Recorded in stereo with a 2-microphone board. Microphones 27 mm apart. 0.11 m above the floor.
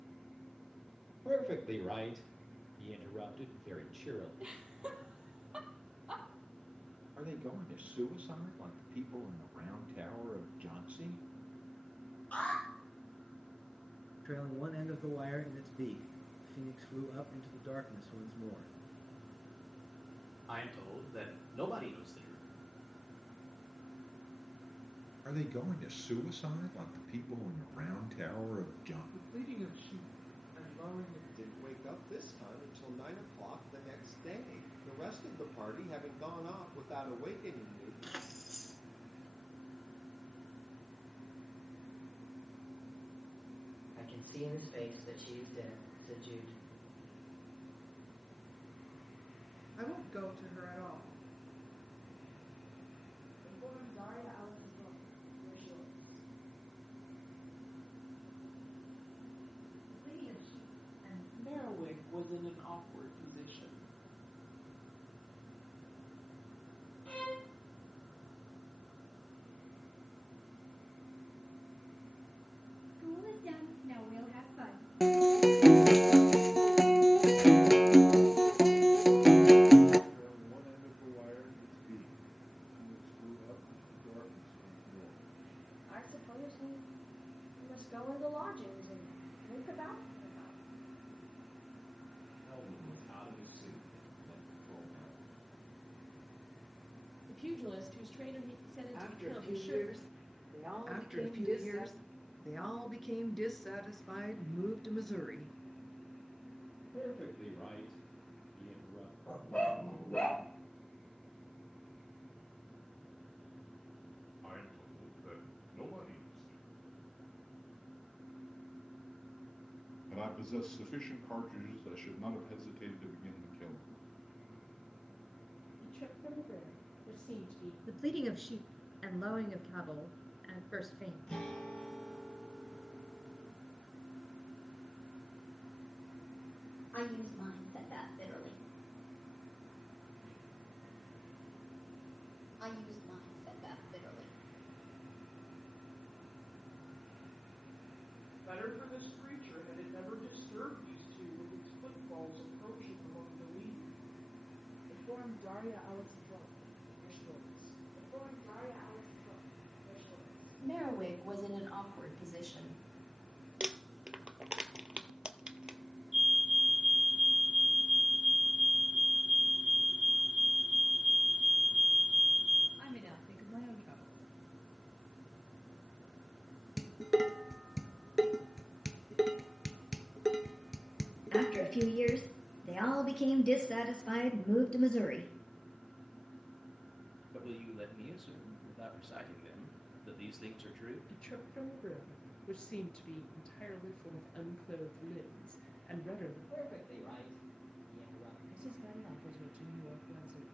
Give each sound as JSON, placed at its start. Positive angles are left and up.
{"t": 1.2, "sound": "a man speaking", "side_deg": 0, "distance_m": 3.0}
{"t": 4.4, "sound": "laughter", "side_deg": -40, "distance_m": 3.5}
{"t": 7.2, "sound": "a man speaking", "side_deg": -60, "distance_m": 2.5}
{"t": 12.3, "sound": "an alarm", "side_deg": 60, "distance_m": 4.0}
{"t": 14.2, "sound": "a man speaking", "side_deg": 15, "distance_m": 1.2}
{"t": 20.5, "sound": "a man speaking", "side_deg": 0, "distance_m": 3.5}
{"t": 25.2, "sound": "a man speaking", "side_deg": 5, "distance_m": 1.6}
{"t": 29.1, "sound": "a woman speaking", "side_deg": -65, "distance_m": 3.0}
{"t": 31.3, "sound": "a man speaking", "side_deg": -35, "distance_m": 2.0}
{"t": 38.0, "sound": "keys jangling", "side_deg": -20, "distance_m": 0.8}
{"t": 44.0, "sound": "a man speaking", "side_deg": 60, "distance_m": 6.5}
{"t": 49.8, "sound": "a woman speaking", "side_deg": 20, "distance_m": 1.2}
{"t": 53.4, "sound": "a woman speaking", "side_deg": 60, "distance_m": 5.5}
{"t": 59.9, "sound": "a woman speaking", "side_deg": 70, "distance_m": 5.5}
{"t": 61.3, "sound": "a woman speaking", "side_deg": 70, "distance_m": 3.5}
{"t": 67.0, "sound": "a violin", "side_deg": 60, "distance_m": 3.0}
{"t": 73.0, "sound": "a woman speaking", "side_deg": -45, "distance_m": 2.0}
{"t": 75.0, "sound": "a guitar", "side_deg": -5, "distance_m": 0.5}
{"t": 80.1, "sound": "a man speaking", "side_deg": 30, "distance_m": 2.5}
{"t": 85.9, "sound": "a woman speaking", "side_deg": 50, "distance_m": 3.0}
{"t": 92.5, "sound": "a man speaking", "side_deg": 70, "distance_m": 5.0}
{"t": 97.3, "sound": "a woman speaking", "side_deg": 20, "distance_m": 3.0}
{"t": 98.9, "sound": "a woman speaking", "side_deg": -30, "distance_m": 4.0}
{"t": 100.9, "sound": "a woman speaking", "side_deg": 10, "distance_m": 1.3}
{"t": 106.9, "sound": "a man speaking", "side_deg": 30, "distance_m": 2.5}
{"t": 109.3, "sound": "a dog barking", "side_deg": 55, "distance_m": 6.0}
{"t": 114.4, "sound": "a man speaking", "side_deg": 20, "distance_m": 4.0}
{"t": 120.1, "sound": "a man speaking", "side_deg": 30, "distance_m": 2.5}
{"t": 125.8, "sound": "a woman speaking", "side_deg": 45, "distance_m": 3.0}
{"t": 127.9, "sound": "a woman speaking", "side_deg": 0, "distance_m": 1.2}
{"t": 131.3, "sound": "a guitar", "side_deg": 35, "distance_m": 2.0}
{"t": 136.9, "sound": "a woman speaking", "side_deg": 80, "distance_m": 6.0}
{"t": 142.6, "sound": "a woman speaking", "side_deg": -10, "distance_m": 4.5}
{"t": 148.5, "sound": "a woman speaking", "side_deg": 80, "distance_m": 7.0}
{"t": 154.9, "sound": "a woman speaking", "side_deg": -45, "distance_m": 2.0}
{"t": 158.0, "sound": "a woman speaking", "side_deg": 35, "distance_m": 5.5}
{"t": 160.6, "sound": "a woman speaking", "side_deg": -15, "distance_m": 5.0}
{"t": 163.6, "sound": "crumpling", "side_deg": -35, "distance_m": 0.6}
{"t": 166.1, "sound": "a fire alarm", "side_deg": -30, "distance_m": 2.5}
{"t": 172.8, "sound": "a woman speaking", "side_deg": -50, "distance_m": 2.0}
{"t": 176.8, "sound": "dishes clattering", "side_deg": -5, "distance_m": 1.0}
{"t": 181.3, "sound": "a woman speaking", "side_deg": 40, "distance_m": 2.5}
{"t": 187.3, "sound": "a man speaking", "side_deg": -10, "distance_m": 2.5}
{"t": 191.1, "sound": "a woman speaking", "side_deg": 40, "distance_m": 1.8}
{"t": 196.5, "sound": "a man speaking", "side_deg": 60, "distance_m": 6.0}
{"t": 198.5, "sound": "a woman speaking", "side_deg": -50, "distance_m": 2.0}